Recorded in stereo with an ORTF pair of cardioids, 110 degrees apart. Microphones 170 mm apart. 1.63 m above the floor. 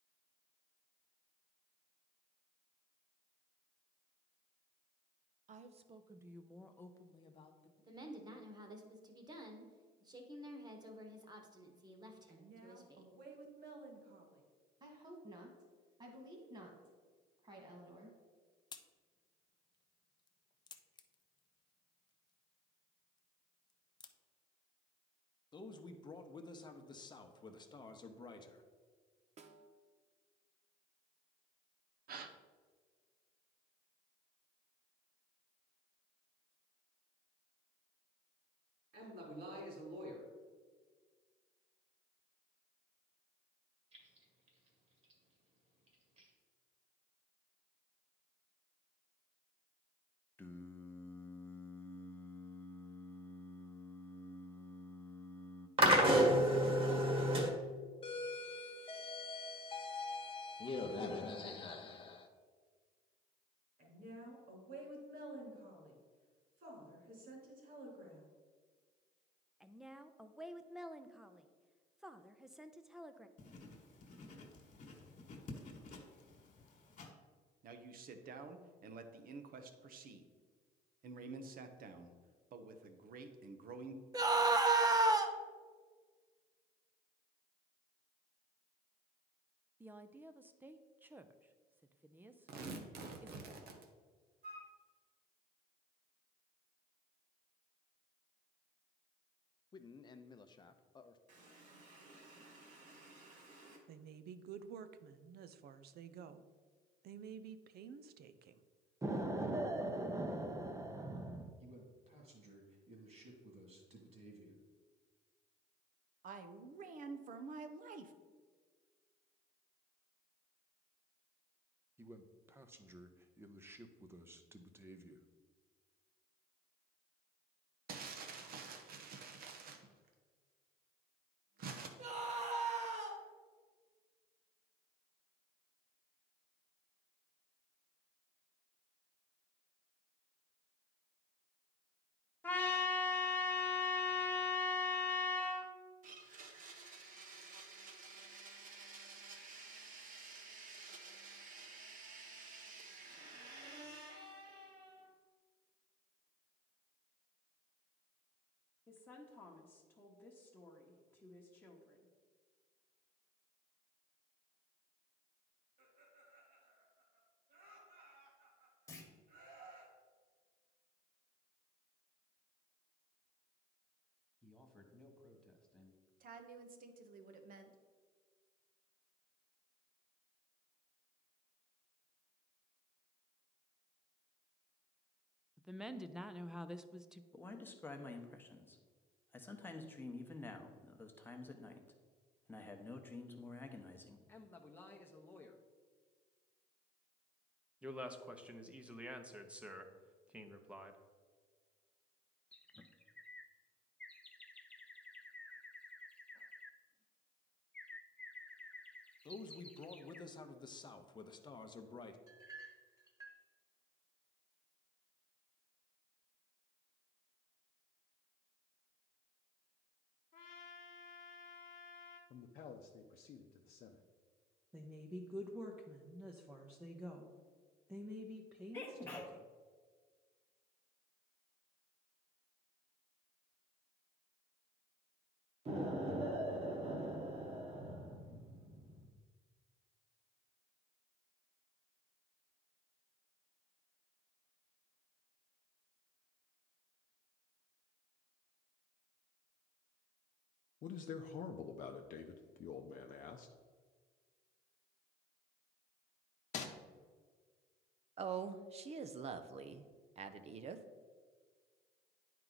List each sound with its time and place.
5.5 s a woman speaking: 45° right, 0.8 m; by 7.7 s 40° left, 1.1 m
7.8 s a woman speaking: 25° right, 1.4 m
12.3 s a woman speaking: 70° right, 1.7 m
14.8 s a woman speaking: 30° right, 1.8 m
18.7 s a crack: 25° left, 0.6 m
25.5 s a man speaking: 25° left, 0.9 m
29.4 s a snare drum: 40° right, 0.8 m
32.1 s a gasp: 60° right, 0.7 m
38.9 s a man speaking: 60° right, 3 m
43.9 s keys jangling: 40° right, 1.9 m
50.4 s singing: 10° left, 0.7 m
55.8 s a drill: 30° right, 1.6 m
58.0 s a doorbell: 30° left, 0.8 m
63.8 s a woman speaking: 60° right, 3.5 m
69.6 s a woman speaking: straight ahead, 0.6 m
73.4 s writing: 45° left, 1.6 m
77.6 s a man speaking: 60° right, 0.9 m
84.1 s a scream: 20° right, 1.0 m
89.8 s a woman speaking: 10° right, 0.5 m
92.5 s tearing paper: 70° right, 1.0 m
94.4 s a flute: 60° right, 1.6 m
99.7 s a man speaking: 25° left, 0.7 m
101.3 s a running tap: 50° right, 1.9 m
103.9 s a woman speaking: 65° right, 0.6 m
109.0 s an explosion: 15° right, 0.8 m
111.6 s a man speaking: 45° right, 2.5 m
116.2 s a woman speaking: 55° right, 0.8 m
122.0 s a man speaking: 15° right, 0.8 m
127.9 s crumpling: 65° right, 1.0 m
132.0 s a scream: 40° right, 1.8 m
142.4 s a trumpet: 10° left, 1.0 m
146.0 s a blender: 50° right, 1.2 m
153.0 s a squeak: 60° right, 2.5 m
158.9 s a woman speaking: 10° left, 1.1 m
165.8 s laughter: 55° right, 2.5 m
168.9 s a clunk: 20° left, 1.4 m
174.4 s a man speaking: 5° left, 1.4 m
176.2 s a woman speaking: 55° right, 1.0 m
185.6 s a woman speaking: 5° right, 0.5 m
187.3 s a man speaking: 15° left, 1.0 m
194.3 s a man speaking: 15° left, 0.9 m
197.8 s a man speaking: 5° right, 0.8 m
202.5 s a bird: 5° left, 0.6 m
209.2 s a man speaking: 25° left, 0.8 m
212.3 s a clink: 20° right, 1.5 m
220.3 s a trumpet: 50° left, 1.4 m
222.3 s a man speaking: 60° left, 0.7 m
224.7 s a woman speaking: 10° right, 0.8 m
228.7 s a sneeze: 15° left, 0.9 m
235.7 s an explosion: 40° right, 1.4 m
250.8 s a man speaking: 55° left, 0.6 m
256.5 s crumpling: 50° left, 1.0 m
258.2 s a woman speaking: 40° right, 0.6 m